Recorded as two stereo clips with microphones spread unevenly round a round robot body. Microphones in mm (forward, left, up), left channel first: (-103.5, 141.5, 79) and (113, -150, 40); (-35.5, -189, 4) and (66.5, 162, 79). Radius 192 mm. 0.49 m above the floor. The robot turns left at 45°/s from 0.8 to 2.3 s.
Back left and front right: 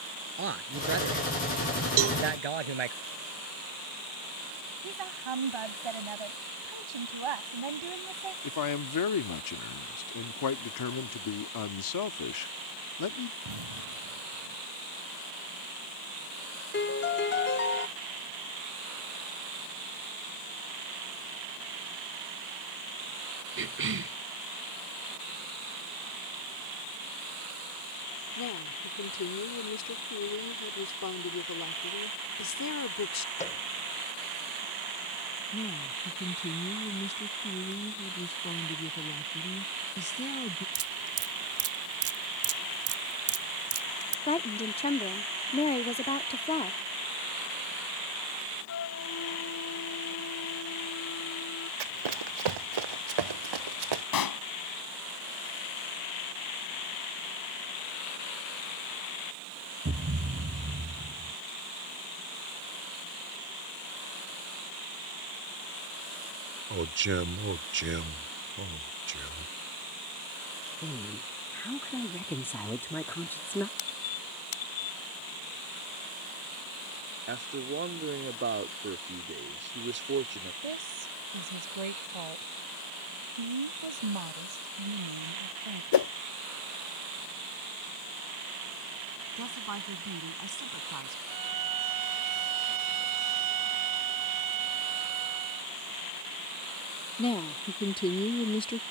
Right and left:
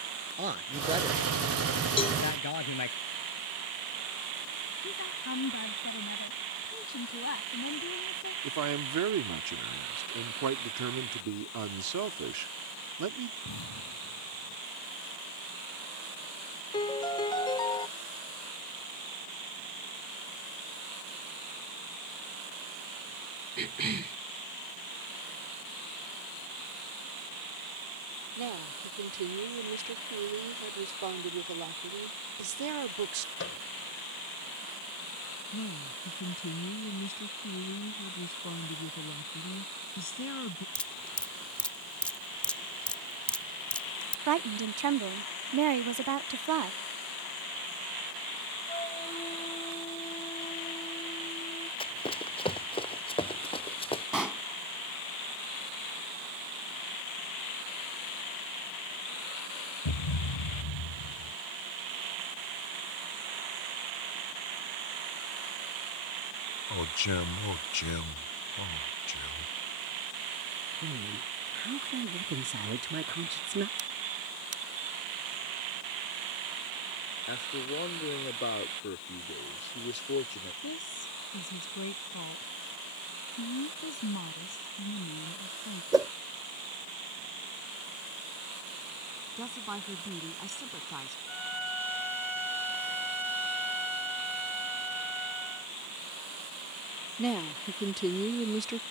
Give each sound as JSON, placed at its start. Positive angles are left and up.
{"t": 0.4, "sound": "a man speaking", "azimuth_deg": 5}
{"t": 2.0, "sound": "a cowbell", "azimuth_deg": -55}
{"t": 4.8, "sound": "a woman speaking", "azimuth_deg": -50}
{"t": 8.4, "sound": "a man speaking", "azimuth_deg": 115}
{"t": 13.4, "sound": "an explosion", "azimuth_deg": -70}
{"t": 16.7, "sound": "a piano", "azimuth_deg": -175}
{"t": 23.6, "sound": "a cough", "azimuth_deg": 5}
{"t": 28.4, "sound": "a woman speaking", "azimuth_deg": 85}
{"t": 33.4, "sound": "a microwave", "azimuth_deg": -160}
{"t": 35.5, "sound": "a woman speaking", "azimuth_deg": -160}
{"t": 40.8, "sound": "dripping", "azimuth_deg": -30}
{"t": 44.3, "sound": "a woman speaking", "azimuth_deg": 55}
{"t": 48.7, "sound": "a flute", "azimuth_deg": 180}
{"t": 51.8, "sound": "running footsteps", "azimuth_deg": -30}
{"t": 54.1, "sound": "a pop", "azimuth_deg": 165}
{"t": 59.9, "sound": "a thud", "azimuth_deg": -125}
{"t": 66.7, "sound": "a man speaking", "azimuth_deg": -105}
{"t": 70.8, "sound": "a woman speaking", "azimuth_deg": 35}
{"t": 73.8, "sound": "a squeak", "azimuth_deg": 130}
{"t": 77.3, "sound": "a man speaking", "azimuth_deg": -85}
{"t": 80.6, "sound": "a woman speaking", "azimuth_deg": -55}
{"t": 85.9, "sound": "a whoosh", "azimuth_deg": 160}
{"t": 89.4, "sound": "a woman speaking", "azimuth_deg": -10}
{"t": 91.3, "sound": "a violin", "azimuth_deg": -25}
{"t": 97.2, "sound": "a woman speaking", "azimuth_deg": -165}